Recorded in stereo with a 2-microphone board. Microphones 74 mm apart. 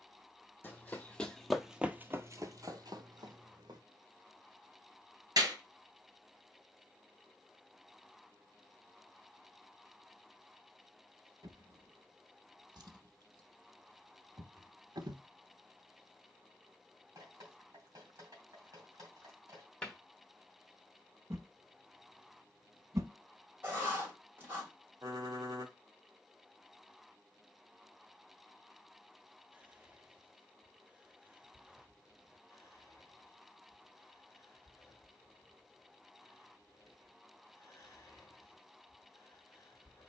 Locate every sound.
0.6 s running footsteps: 30° left (ahead or behind), 0.9 m; by 3.8 s 65° right (ahead or behind), 1.1 m
5.4 s a clap: 60° right (ahead or behind), 2.5 m
11.4 s a drawer: 70° right (ahead or behind), 0.6 m
17.1 s dripping: 55° right (ahead or behind), 2.5 m
19.8 s a cupboard door: 10° left (ahead or behind), 1.0 m
21.3 s a whoosh: 45° right (ahead or behind), 0.6 m
23.6 s writing: 30° right (ahead or behind), 2.5 m
25.0 s typing on a keyboard: 45° right (ahead or behind), 1.0 m
29.5 s whispering: 20° right (ahead or behind), 1.1 m
32.5 s whispering: 35° left (ahead or behind), 1.6 m